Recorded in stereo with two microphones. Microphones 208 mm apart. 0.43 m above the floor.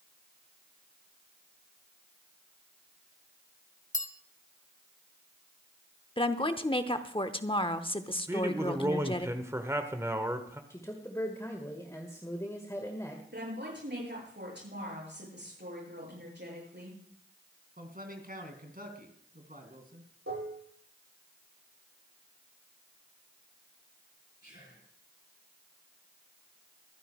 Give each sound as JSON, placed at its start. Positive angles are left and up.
{"t": 3.9, "sound": "a bell", "side_deg": 35, "distance_m": 0.9}
{"t": 6.2, "sound": "a woman speaking", "side_deg": 25, "distance_m": 0.8}
{"t": 8.3, "sound": "a man speaking", "side_deg": -15, "distance_m": 1.2}
{"t": 10.7, "sound": "a man speaking", "side_deg": 15, "distance_m": 1.9}
{"t": 13.3, "sound": "a woman speaking", "side_deg": -60, "distance_m": 8.5}
{"t": 17.8, "sound": "a man speaking", "side_deg": -45, "distance_m": 3.0}
{"t": 20.3, "sound": "dishes clattering", "side_deg": -85, "distance_m": 7.5}
{"t": 24.4, "sound": "whispering", "side_deg": 55, "distance_m": 4.0}